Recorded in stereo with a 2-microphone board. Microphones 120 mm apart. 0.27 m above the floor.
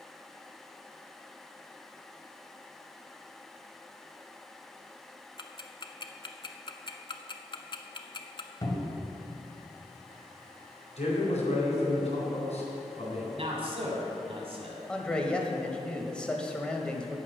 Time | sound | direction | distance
5.4 | ticking | 40° left (ahead or behind) | 0.7 m
8.6 | a cupboard door | 30° left (ahead or behind) | 1.5 m
11.0 | a man speaking | 65° left (ahead or behind) | 3.5 m
13.4 | a man speaking | 55° right (ahead or behind) | 2.0 m
14.9 | a man speaking | 10° left (ahead or behind) | 1.0 m